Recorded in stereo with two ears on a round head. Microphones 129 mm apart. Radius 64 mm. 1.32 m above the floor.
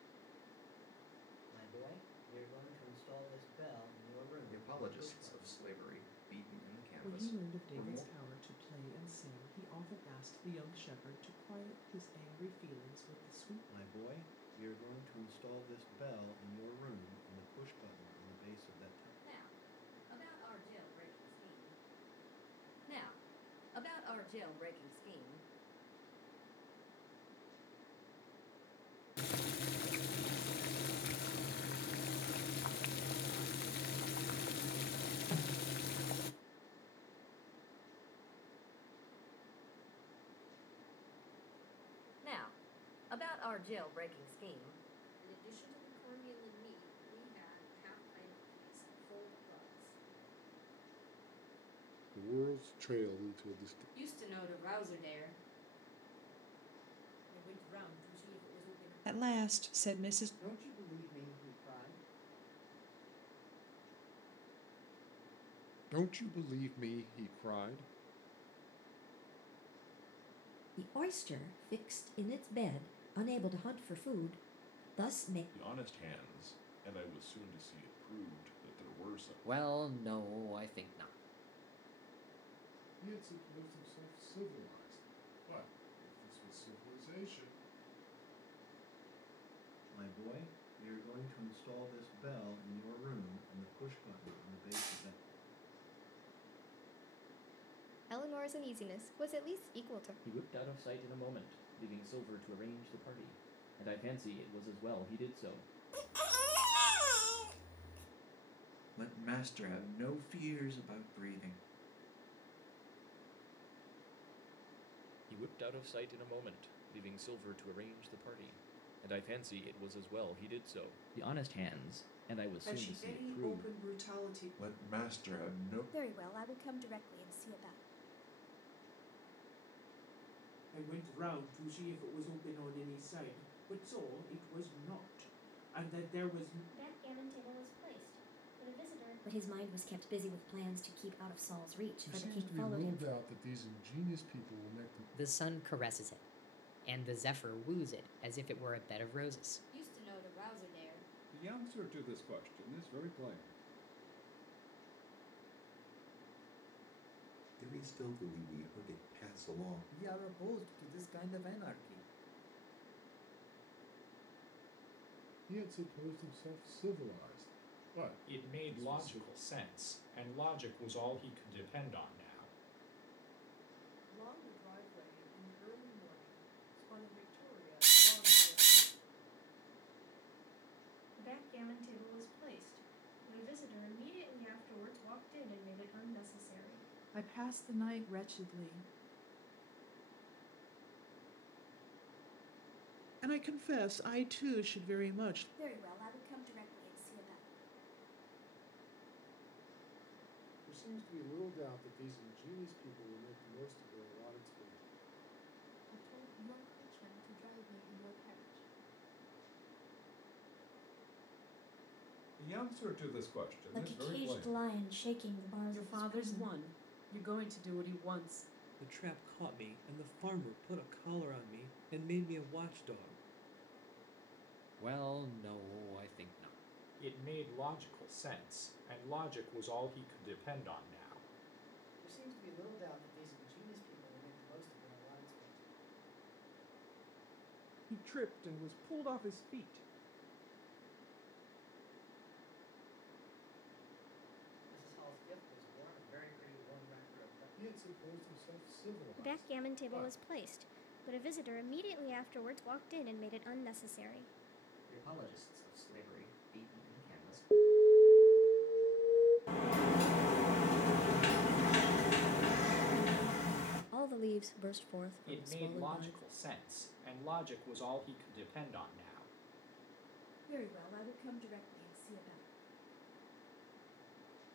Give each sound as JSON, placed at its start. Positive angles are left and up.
{"t": 1.5, "sound": "a man speaking", "side_deg": 75, "distance_m": 5.5}
{"t": 4.5, "sound": "a man speaking", "side_deg": 75, "distance_m": 2.5}
{"t": 7.0, "sound": "a woman speaking", "side_deg": 10, "distance_m": 1.1}
{"t": 13.7, "sound": "a man speaking", "side_deg": 60, "distance_m": 1.6}
{"t": 19.2, "sound": "a woman speaking", "side_deg": 75, "distance_m": 3.5}
{"t": 22.9, "sound": "a woman speaking", "side_deg": 60, "distance_m": 1.9}
{"t": 29.2, "sound": "boiling", "side_deg": 75, "distance_m": 0.6}
{"t": 35.3, "sound": "a snare drum", "side_deg": 20, "distance_m": 1.6}
{"t": 42.2, "sound": "a woman speaking", "side_deg": 10, "distance_m": 1.3}
{"t": 45.2, "sound": "a woman speaking", "side_deg": 85, "distance_m": 5.0}
{"t": 52.1, "sound": "a man speaking", "side_deg": -75, "distance_m": 0.7}
{"t": 54.0, "sound": "a woman speaking", "side_deg": 85, "distance_m": 4.0}
{"t": 57.3, "sound": "a woman speaking", "side_deg": 90, "distance_m": 5.5}
{"t": 59.0, "sound": "a woman speaking", "side_deg": -50, "distance_m": 0.7}
{"t": 60.4, "sound": "a man speaking", "side_deg": 25, "distance_m": 2.5}
{"t": 65.9, "sound": "a man speaking", "side_deg": 65, "distance_m": 0.8}
{"t": 70.8, "sound": "a woman speaking", "side_deg": 70, "distance_m": 0.8}
{"t": 75.5, "sound": "a man speaking", "side_deg": 55, "distance_m": 1.9}
{"t": 79.5, "sound": "a man speaking", "side_deg": -35, "distance_m": 0.9}
{"t": 83.0, "sound": "a man speaking", "side_deg": 85, "distance_m": 4.5}
{"t": 89.9, "sound": "a man speaking", "side_deg": 85, "distance_m": 6.0}
{"t": 94.3, "sound": "a crack", "side_deg": -30, "distance_m": 1.6}
{"t": 98.1, "sound": "a woman speaking", "side_deg": 0, "distance_m": 0.9}
{"t": 100.2, "sound": "a man speaking", "side_deg": 60, "distance_m": 0.9}
{"t": 105.9, "sound": "a baby crying", "side_deg": 15, "distance_m": 1.6}
{"t": 109.0, "sound": "a man speaking", "side_deg": 80, "distance_m": 1.8}
{"t": 115.3, "sound": "a man speaking", "side_deg": -65, "distance_m": 0.7}
{"t": 121.2, "sound": "a man speaking", "side_deg": 65, "distance_m": 0.5}
{"t": 122.7, "sound": "a woman speaking", "side_deg": 85, "distance_m": 4.5}
{"t": 124.6, "sound": "a man speaking", "side_deg": 30, "distance_m": 2.0}
{"t": 125.9, "sound": "a woman speaking", "side_deg": 25, "distance_m": 0.9}
{"t": 130.7, "sound": "a woman speaking", "side_deg": 20, "distance_m": 3.0}
{"t": 136.7, "sound": "a woman speaking", "side_deg": -35, "distance_m": 3.5}
{"t": 139.2, "sound": "a woman speaking", "side_deg": -10, "distance_m": 1.3}
{"t": 142.1, "sound": "a man speaking", "side_deg": -70, "distance_m": 1.2}
{"t": 145.1, "sound": "a man speaking", "side_deg": 45, "distance_m": 0.6}
{"t": 149.7, "sound": "a woman speaking", "side_deg": 40, "distance_m": 2.5}
{"t": 151.3, "sound": "a man speaking", "side_deg": -45, "distance_m": 1.0}
{"t": 157.6, "sound": "a man speaking", "side_deg": 20, "distance_m": 3.0}
{"t": 159.9, "sound": "a man speaking", "side_deg": 85, "distance_m": 1.6}
{"t": 165.5, "sound": "a man speaking", "side_deg": -70, "distance_m": 0.9}
{"t": 168.3, "sound": "a man speaking", "side_deg": 60, "distance_m": 2.5}
{"t": 174.1, "sound": "a woman speaking", "side_deg": 15, "distance_m": 4.5}
{"t": 177.8, "sound": "a drill", "side_deg": -50, "distance_m": 2.0}
{"t": 181.2, "sound": "a woman speaking", "side_deg": 80, "distance_m": 5.5}
{"t": 187.1, "sound": "a woman speaking", "side_deg": -10, "distance_m": 1.2}
{"t": 193.2, "sound": "a woman speaking", "side_deg": -80, "distance_m": 0.7}
{"t": 195.6, "sound": "a woman speaking", "side_deg": -25, "distance_m": 2.5}
{"t": 200.7, "sound": "a man speaking", "side_deg": 55, "distance_m": 3.5}
{"t": 205.9, "sound": "a woman speaking", "side_deg": 30, "distance_m": 5.0}
{"t": 212.4, "sound": "a man speaking", "side_deg": 25, "distance_m": 2.0}
{"t": 213.7, "sound": "a woman speaking", "side_deg": 30, "distance_m": 2.5}
{"t": 215.7, "sound": "a woman speaking", "side_deg": -25, "distance_m": 1.4}
{"t": 218.8, "sound": "a man speaking", "side_deg": -65, "distance_m": 1.0}
{"t": 224.8, "sound": "a man speaking", "side_deg": -50, "distance_m": 0.6}
{"t": 227.0, "sound": "a man speaking", "side_deg": 20, "distance_m": 1.4}
{"t": 232.0, "sound": "a man speaking", "side_deg": 5, "distance_m": 4.0}
{"t": 237.9, "sound": "a woman speaking", "side_deg": -15, "distance_m": 0.5}
{"t": 244.7, "sound": "a man speaking", "side_deg": 70, "distance_m": 5.0}
{"t": 247.6, "sound": "a man speaking", "side_deg": 70, "distance_m": 4.5}
{"t": 249.2, "sound": "a woman speaking", "side_deg": 65, "distance_m": 0.5}
{"t": 254.9, "sound": "a man speaking", "side_deg": 85, "distance_m": 6.5}
{"t": 257.5, "sound": "an alarm", "side_deg": 10, "distance_m": 1.0}
{"t": 259.5, "sound": "a sliding door", "side_deg": 55, "distance_m": 1.1}
{"t": 263.9, "sound": "a woman speaking", "side_deg": 60, "distance_m": 0.6}
{"t": 265.3, "sound": "a man speaking", "side_deg": -15, "distance_m": 2.0}
{"t": 270.5, "sound": "a woman speaking", "side_deg": 60, "distance_m": 1.9}